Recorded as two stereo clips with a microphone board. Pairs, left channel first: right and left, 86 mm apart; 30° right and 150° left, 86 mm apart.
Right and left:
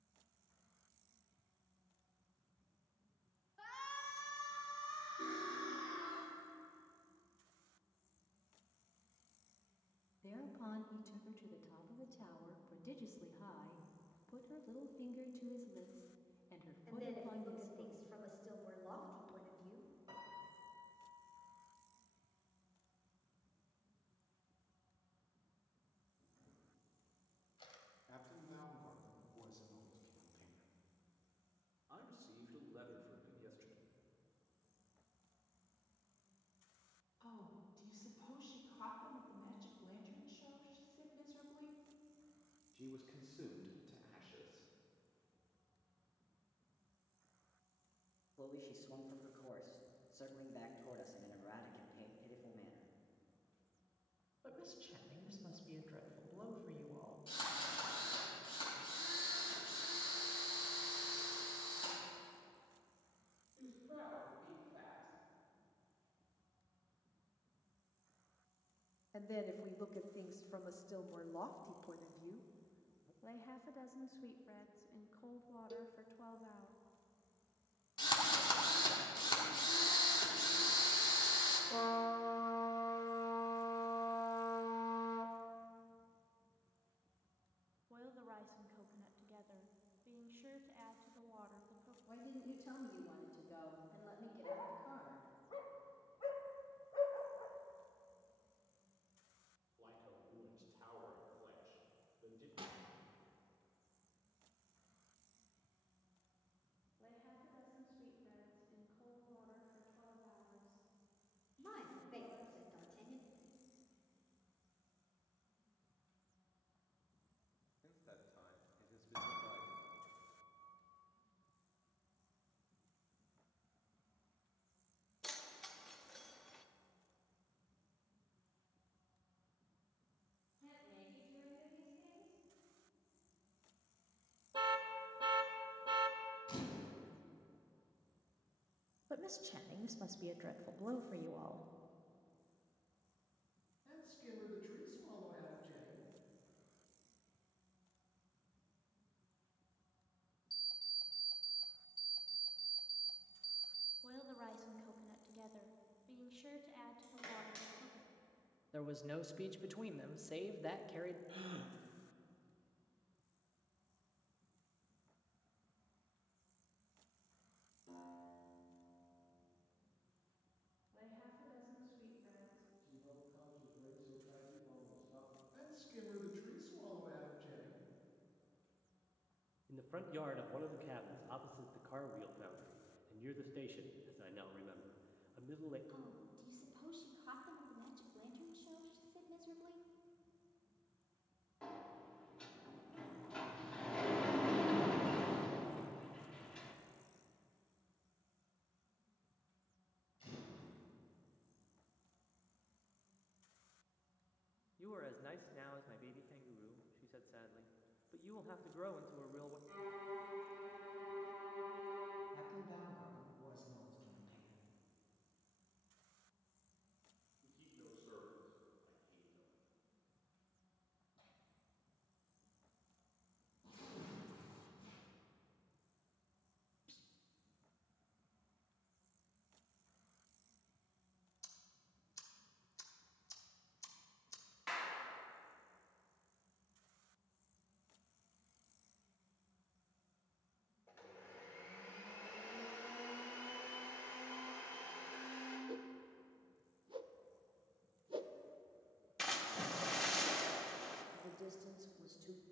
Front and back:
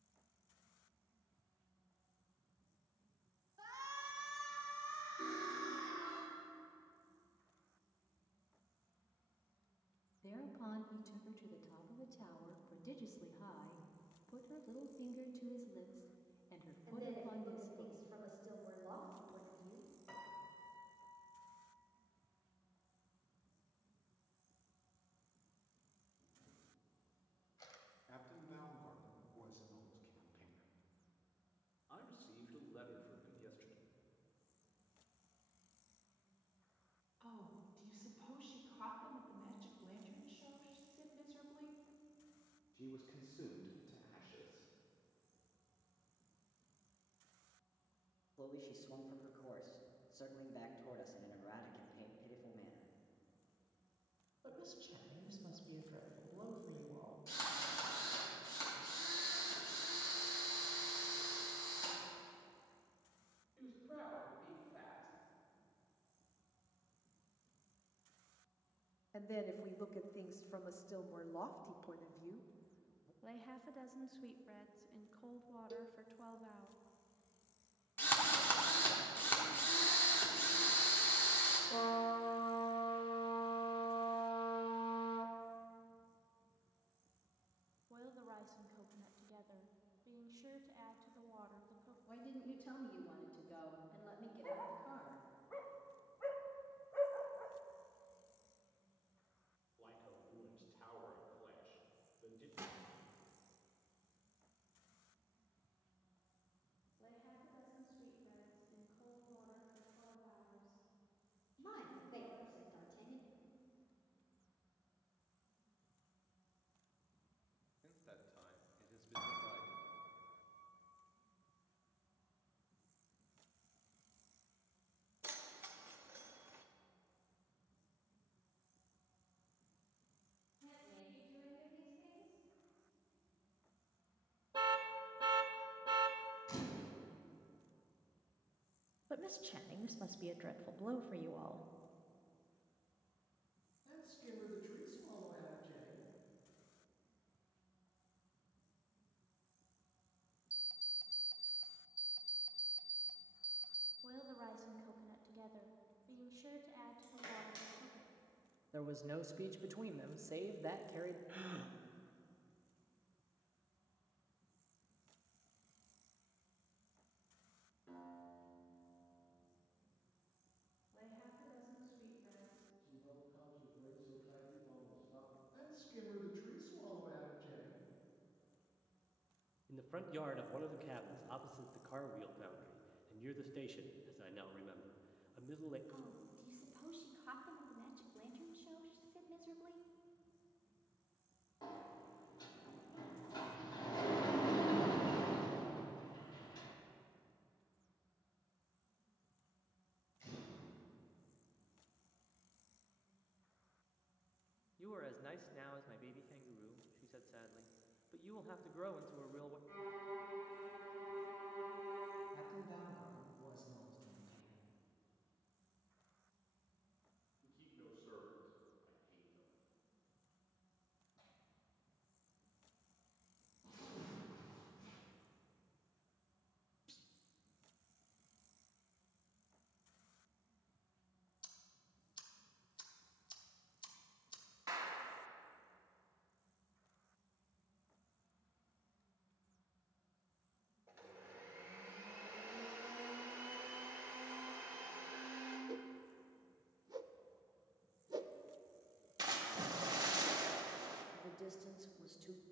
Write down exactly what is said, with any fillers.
Thereupon he took her to the top of a tower prodigiously high, put her little finger to his lips, and her foot and upon his foot. Things from a still more lofty point of view, Captain Baumgarten was an old campaigner. I received a letter from him yesterday. Oh, do you suppose she caught them at the magic lantern show? She said miserably. She was consumed to ashes. Slowly she swung from her course, circling back toward us in an erratic and pitiful manner. But Miss Channing, this must be a dreadful blow for you all. He was proud of being fat. And then if we look at things from a still more lofty point of view, lay half a dozen sweetbreads in cold water for twelve hours. Boil the rice and coconut together, being sure to add to the water the coconut. Why didn't you tell me you wanted to go and let me get out of the car? Like a ruined tower in flesh, then did you? Lay half a dozen sweetbreads in cold water for twelve hours. My faith, said D'Artagnan. Since that time, it has been divided. Can't Lady do any of these things? But Miss Channing, this must be a dreadful blow for you all. And Skimmer the Tree Swallow Hat, Jane. Boil the rice and coconut together, being sure to add to the water the coconut. There was no speech between them, save that carried... Lay half a dozen sweetbreads. Two level concerts weighed so tightly it almost stopped. And Skimmer the Tree Swallow Hat, Jane. In the front yard of one of the cabins opposite the car wheel foundry, and near the station, as I now remember, a middle-aged... Oh, do you suppose she caught them at the magic lantern show? She said miserably. You are as nice now as my baby kangaroo, she said sadly, but you will have to grow into a real... Captain Baumgarten was an old campaigner. We keep no servants, I hate them. The distance was too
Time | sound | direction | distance
3.6 | a shout | 175° left | 1.5 m
5.2 | cutlery clinking | 70° right | 4.5 m
10.2 | a woman speaking | 50° right | 1.0 m
16.9 | a woman speaking | straight behind | 2 m
20.1 | a piano | 50° left | 3 m
26.2 | a camera shutter | 75° right | 1.2 m
28.1 | a man speaking | 85° right | 1.6 m
31.9 | a man speaking | 35° left | 1.4 m
37.2 | a woman speaking | 105° right | 1.8 m
42.7 | a man speaking | 5° left | 1.1 m
48.4 | a man speaking | 50° right | 1.2 m
54.4 | a woman speaking | 165° left | 1.8 m
57.3 | a drill | 75° right | 4 m
63.6 | a woman speaking | 50° left | 3 m
69.1 | a woman speaking | 65° right | 0.6 m
73.2 | a woman speaking | 115° right | 0.6 m
75.7 | a cowbell | 120° left | 0.6 m
78.0 | a drill | 90° right | 1.5 m
81.7 | a trumpet | 40° right | 0.8 m
87.9 | a woman speaking | 145° left | 0.7 m
92.1 | a woman speaking | 85° right | 1.2 m
94.4 | a dog barking | 95° right | 0.8 m
99.8 | a man speaking | 45° left | 3 m
102.6 | knocking | 90° left | 1.1 m
107.0 | a woman speaking | 25° right | 1.8 m
111.6 | a woman speaking | 10° right | 1.9 m
117.8 | a man speaking | 120° right | 1.2 m
119.2 | a piano | 135° left | 1.4 m
125.2 | keys jangling | 175° right | 0.6 m
130.6 | a woman speaking | 15° right | 4.5 m
134.5 | an alarm | 115° left | 0.6 m
136.5 | a camera shutter | 70° right | 1.3 m
139.1 | a woman speaking | 95° left | 0.6 m
143.8 | a man speaking | 15° right | 4 m
150.5 | an alarm clock | 75° right | 0.7 m
154.0 | a woman speaking | 175° left | 1.0 m
157.0 | crushing | 10° right | 4 m
158.7 | a man speaking | 175° left | 0.6 m
161.3 | a gasp | 80° left | 0.6 m
167.9 | a guitar | 100° right | 3 m
170.9 | a woman speaking | 25° left | 5 m
172.8 | a man speaking | 30° right | 3.5 m
175.5 | a man speaking | straight ahead | 4.5 m
179.7 | a man speaking | 75° left | 0.8 m
185.9 | a woman speaking | 80° left | 1.4 m
191.6 | a sliding door | 10° right | 1.0 m
200.2 | a camera shutter | 85° right | 5 m
204.8 | a man speaking | 85° right | 0.5 m
209.7 | a violin | 20° left | 3 m
212.3 | a man speaking | 60° right | 3.5 m
217.4 | a man speaking | 70° right | 5 m
221.2 | tearing paper | 70° right | 4.5 m
226.9 | a clunk | 110° right | 1.0 m
231.4 | ticking | 40° right | 0.9 m
234.7 | a clap | straight behind | 1.3 m
240.9 | a blender | 150° right | 2 m
245.7 | a whoosh | 110° left | 0.5 m
249.2 | a splash | 175° right | 1.4 m
251.1 | a woman speaking | 65° left | 0.9 m